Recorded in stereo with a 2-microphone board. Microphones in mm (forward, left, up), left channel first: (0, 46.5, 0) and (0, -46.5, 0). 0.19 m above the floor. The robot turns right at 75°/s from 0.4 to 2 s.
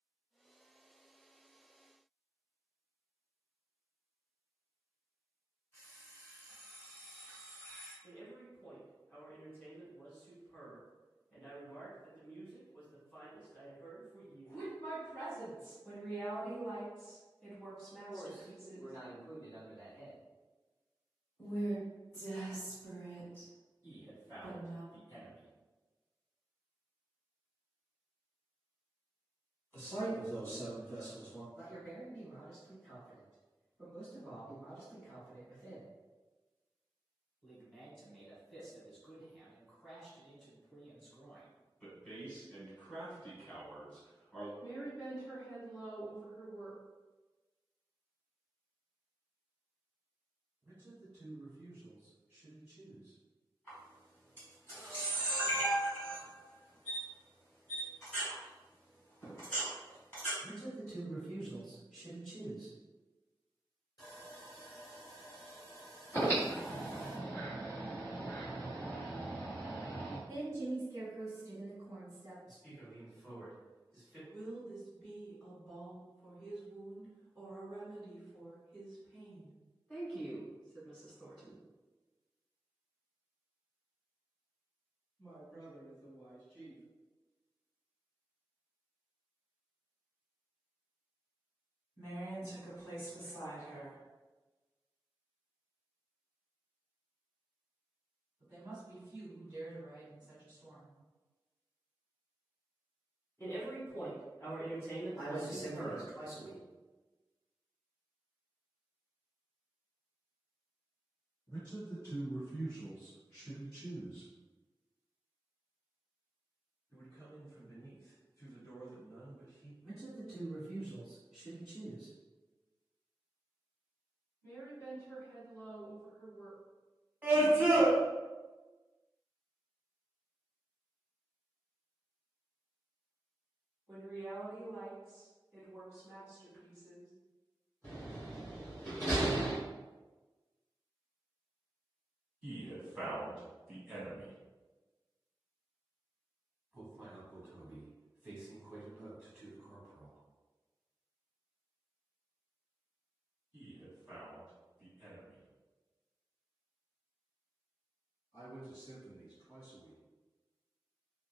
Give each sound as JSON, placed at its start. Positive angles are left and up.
{"t": 5.7, "sound": "an alarm clock", "side_deg": 25, "distance_m": 0.9}
{"t": 8.0, "sound": "a man speaking", "side_deg": 20, "distance_m": 1.3}
{"t": 14.5, "sound": "a woman speaking", "side_deg": 25, "distance_m": 1.6}
{"t": 15.8, "sound": "a woman speaking", "side_deg": 5, "distance_m": 1.1}
{"t": 18.1, "sound": "a man speaking", "side_deg": 45, "distance_m": 1.7}
{"t": 21.4, "sound": "a woman speaking", "side_deg": 25, "distance_m": 1.4}
{"t": 23.8, "sound": "a man speaking", "side_deg": 30, "distance_m": 1.6}
{"t": 29.7, "sound": "a man speaking", "side_deg": 25, "distance_m": 1.2}
{"t": 31.5, "sound": "a man speaking", "side_deg": 5, "distance_m": 1.3}
{"t": 37.4, "sound": "a man speaking", "side_deg": 5, "distance_m": 1.1}
{"t": 41.8, "sound": "a man speaking", "side_deg": 15, "distance_m": 1.2}
{"t": 44.6, "sound": "a woman speaking", "side_deg": 30, "distance_m": 1.7}
{"t": 50.6, "sound": "a man speaking", "side_deg": -25, "distance_m": 1.3}
{"t": 53.7, "sound": "a camera shutter", "side_deg": 25, "distance_m": 1.4}
{"t": 60.4, "sound": "a man speaking", "side_deg": 5, "distance_m": 1.9}
{"t": 64.0, "sound": "sawing", "side_deg": 40, "distance_m": 1.6}
{"t": 66.2, "sound": "breathing", "side_deg": 30, "distance_m": 1.7}
{"t": 70.3, "sound": "a woman speaking", "side_deg": -35, "distance_m": 1.7}
{"t": 72.5, "sound": "a man speaking", "side_deg": 0, "distance_m": 1.6}
{"t": 74.3, "sound": "a woman speaking", "side_deg": 5, "distance_m": 1.5}
{"t": 79.9, "sound": "a woman speaking", "side_deg": 10, "distance_m": 1.3}
{"t": 85.2, "sound": "a woman speaking", "side_deg": 10, "distance_m": 1.2}
{"t": 92.0, "sound": "a woman speaking", "side_deg": 30, "distance_m": 1.3}
{"t": 98.4, "sound": "a woman speaking", "side_deg": -20, "distance_m": 1.2}
{"t": 103.4, "sound": "a man speaking", "side_deg": 30, "distance_m": 1.1}
{"t": 105.2, "sound": "a man speaking", "side_deg": 40, "distance_m": 1.3}
{"t": 111.5, "sound": "a man speaking", "side_deg": 35, "distance_m": 1.5}
{"t": 116.9, "sound": "a man speaking", "side_deg": 25, "distance_m": 1.5}
{"t": 119.8, "sound": "a man speaking", "side_deg": -5, "distance_m": 1.6}
{"t": 124.4, "sound": "a woman speaking", "side_deg": 30, "distance_m": 1.5}
{"t": 127.2, "sound": "a scream", "side_deg": -20, "distance_m": 1.1}
{"t": 133.9, "sound": "a woman speaking", "side_deg": -10, "distance_m": 1.0}
{"t": 137.8, "sound": "a door slam", "side_deg": 40, "distance_m": 1.5}
{"t": 142.4, "sound": "a man speaking", "side_deg": -5, "distance_m": 1.5}
{"t": 146.7, "sound": "a man speaking", "side_deg": -15, "distance_m": 1.0}
{"t": 153.5, "sound": "a man speaking", "side_deg": -20, "distance_m": 1.6}
{"t": 158.3, "sound": "a man speaking", "side_deg": 50, "distance_m": 1.9}